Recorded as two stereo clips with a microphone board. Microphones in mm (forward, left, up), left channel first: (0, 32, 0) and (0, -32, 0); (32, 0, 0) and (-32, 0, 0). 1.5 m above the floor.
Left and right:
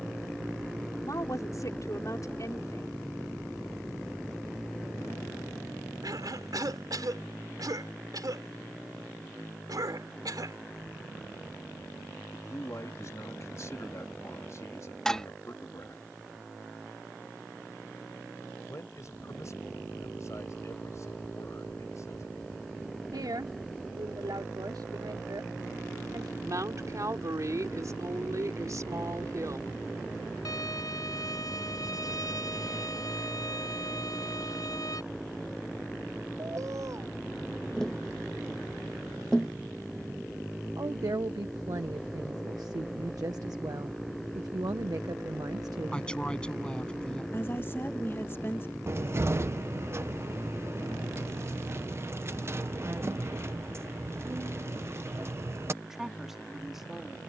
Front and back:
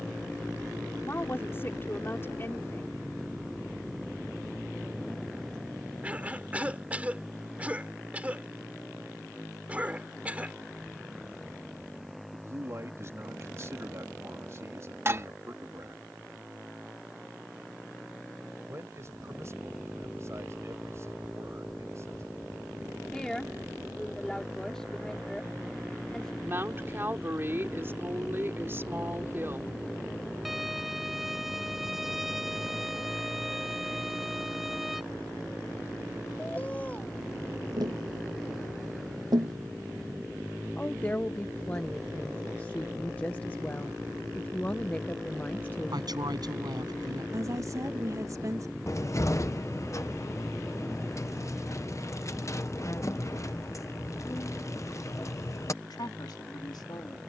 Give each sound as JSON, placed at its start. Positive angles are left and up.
{"t": 1.0, "sound": "a woman speaking", "azimuth_deg": 55}
{"t": 6.0, "sound": "a cough", "azimuth_deg": -110}
{"t": 12.3, "sound": "a man speaking", "azimuth_deg": 130}
{"t": 15.1, "sound": "dishes clattering", "azimuth_deg": 170}
{"t": 18.7, "sound": "a man speaking", "azimuth_deg": 130}
{"t": 23.1, "sound": "a woman speaking", "azimuth_deg": -80}
{"t": 26.4, "sound": "a woman speaking", "azimuth_deg": -125}
{"t": 30.4, "sound": "a violin", "azimuth_deg": 90}
{"t": 36.4, "sound": "a bird", "azimuth_deg": -65}
{"t": 37.8, "sound": "tapping", "azimuth_deg": 170}
{"t": 40.8, "sound": "a woman speaking", "azimuth_deg": -65}
{"t": 45.9, "sound": "a woman speaking", "azimuth_deg": 165}
{"t": 47.3, "sound": "a woman speaking", "azimuth_deg": 145}
{"t": 48.9, "sound": "a cupboard door", "azimuth_deg": -40}
{"t": 55.8, "sound": "a woman speaking", "azimuth_deg": -5}